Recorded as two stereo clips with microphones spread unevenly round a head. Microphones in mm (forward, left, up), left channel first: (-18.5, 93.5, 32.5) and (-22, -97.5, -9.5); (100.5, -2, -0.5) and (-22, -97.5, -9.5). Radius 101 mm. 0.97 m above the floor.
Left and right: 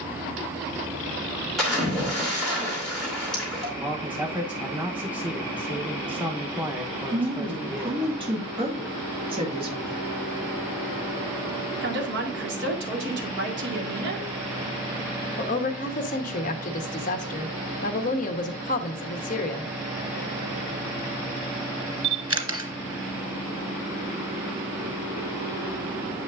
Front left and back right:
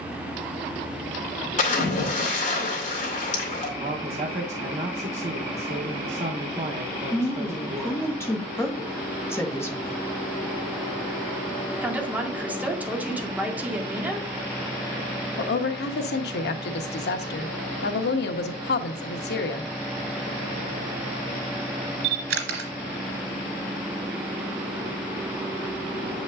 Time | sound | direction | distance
1.6 | a splash | straight ahead | 2.5 m
3.8 | a man speaking | 160° right | 0.7 m
7.1 | a woman speaking | 35° right | 1.5 m
11.8 | a woman speaking | 60° right | 2.0 m
15.4 | a woman speaking | 35° left | 0.9 m
22.0 | a camera shutter | 165° right | 2 m